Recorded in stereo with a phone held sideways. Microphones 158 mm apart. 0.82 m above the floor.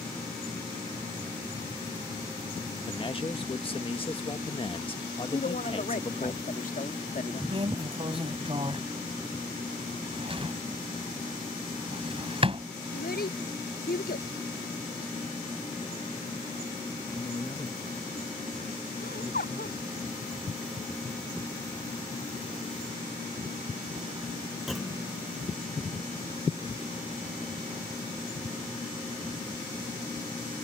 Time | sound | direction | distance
2.9 | a man speaking | 35° left (ahead or behind) | ?
5.3 | a man speaking | 55° left (ahead or behind) | ?
7.5 | a drawer | 35° right (ahead or behind) | ?
12.9 | a child speaking | 80° left | ?
17.1 | a man speaking | 25° left (ahead or behind) | ?
19.0 | laughter | 85° left | ?
24.7 | a clunk | centre (ahead or behind) | ?